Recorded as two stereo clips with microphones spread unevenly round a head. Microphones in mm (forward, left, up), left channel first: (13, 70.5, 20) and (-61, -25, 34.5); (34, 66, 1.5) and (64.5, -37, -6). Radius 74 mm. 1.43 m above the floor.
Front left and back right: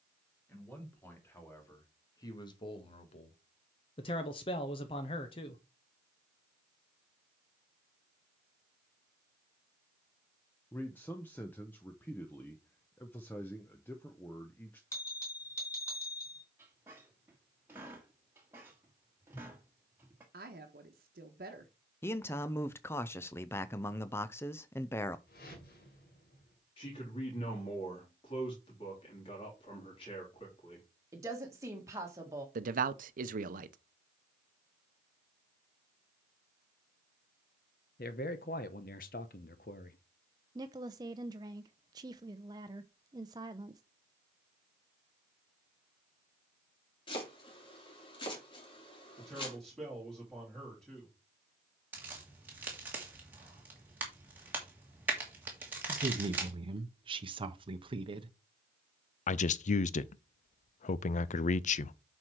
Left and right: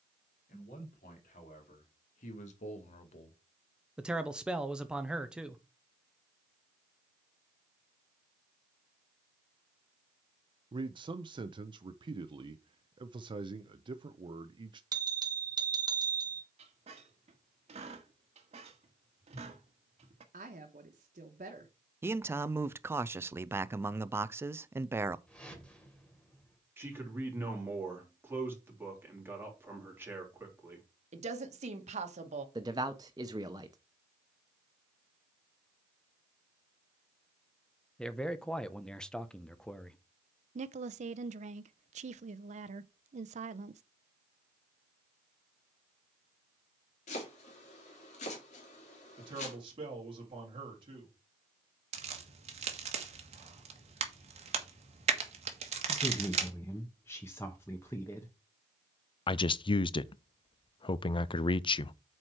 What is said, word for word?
In one point, however, he was vulnerable. The terrible spell was upon her, too. Read some sentence repeatedly, emphasizing a different word each. I have what is still better. He and Tom moved cautiously back among the boxes and barrels. She could read no more, closed the book, and got up from her chair quickly. It doesn't seem possible. The devout Israelite. They are very quiet when they are stalking their quarry. Nicholas ate and drank, chiefly the latter, in silence. The terrible spell was upon her, too. Forgive me, William, she softly pleaded. I just used it, hoping I could reach you.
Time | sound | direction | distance
0.5 | a man speaking | 130° left | 3.5 m
4.0 | a man speaking | 5° left | 0.8 m
10.7 | a man speaking | 30° right | 0.6 m
14.9 | a bell | 20° right | 3.5 m
16.6 | a squeak | 55° right | 1.5 m
20.3 | a woman speaking | 100° right | 1.0 m
22.0 | a man speaking | 10° right | 0.5 m
25.3 | a whoosh | 30° left | 2.5 m
26.8 | a man speaking | 5° right | 3.5 m
31.1 | a woman speaking | 55° right | 1.5 m
32.5 | a man speaking | 140° right | 0.7 m
38.0 | a man speaking | 25° left | 0.8 m
40.5 | a woman speaking | 65° right | 0.6 m
47.1 | chopping | 100° left | 3.5 m
49.2 | a man speaking | 35° right | 2.5 m
51.9 | a crack | 50° right | 1.6 m
55.9 | a woman speaking | 175° right | 0.8 m
59.3 | a man speaking | 65° left | 0.5 m